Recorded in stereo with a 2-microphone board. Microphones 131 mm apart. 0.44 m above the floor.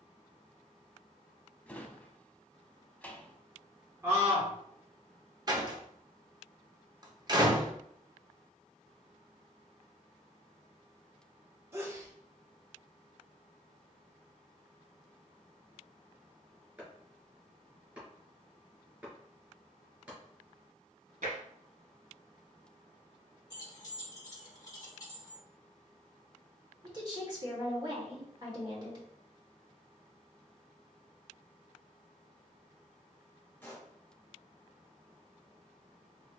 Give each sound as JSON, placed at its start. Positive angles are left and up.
{"t": 1.7, "sound": "a drawer", "side_deg": 10, "distance_m": 0.6}
{"t": 4.0, "sound": "a scream", "side_deg": -20, "distance_m": 0.9}
{"t": 5.5, "sound": "a door slam", "side_deg": -30, "distance_m": 0.6}
{"t": 11.7, "sound": "a sneeze", "side_deg": -20, "distance_m": 0.9}
{"t": 16.8, "sound": "chopping", "side_deg": -10, "distance_m": 2.0}
{"t": 21.2, "sound": "tapping", "side_deg": -80, "distance_m": 1.4}
{"t": 23.5, "sound": "keys jangling", "side_deg": 25, "distance_m": 0.9}
{"t": 26.8, "sound": "a woman speaking", "side_deg": -35, "distance_m": 1.4}
{"t": 33.6, "sound": "a pop", "side_deg": 15, "distance_m": 1.8}